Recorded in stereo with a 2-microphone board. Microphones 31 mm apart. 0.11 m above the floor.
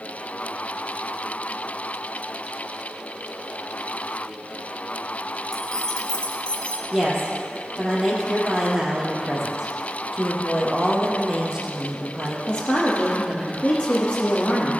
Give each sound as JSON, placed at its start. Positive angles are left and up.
{"t": 5.5, "sound": "keys jangling", "side_deg": 20, "distance_m": 1.1}
{"t": 6.9, "sound": "a woman speaking", "side_deg": -15, "distance_m": 3.0}
{"t": 12.5, "sound": "a woman speaking", "side_deg": 40, "distance_m": 3.5}